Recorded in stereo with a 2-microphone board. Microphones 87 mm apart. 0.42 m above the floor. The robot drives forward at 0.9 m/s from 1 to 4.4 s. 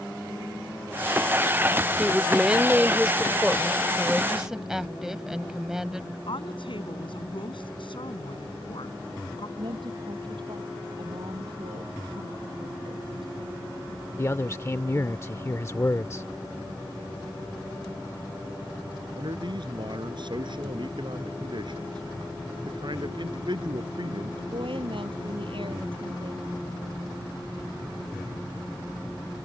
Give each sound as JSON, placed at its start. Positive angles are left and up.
{"t": 2.0, "sound": "a woman speaking", "side_deg": -10}
{"t": 6.3, "sound": "a woman speaking", "side_deg": 75}
{"t": 9.6, "sound": "a woman speaking", "side_deg": -60}
{"t": 14.2, "sound": "a man speaking", "side_deg": 30}
{"t": 19.1, "sound": "a man speaking", "side_deg": -60}
{"t": 24.5, "sound": "a woman speaking", "side_deg": -70}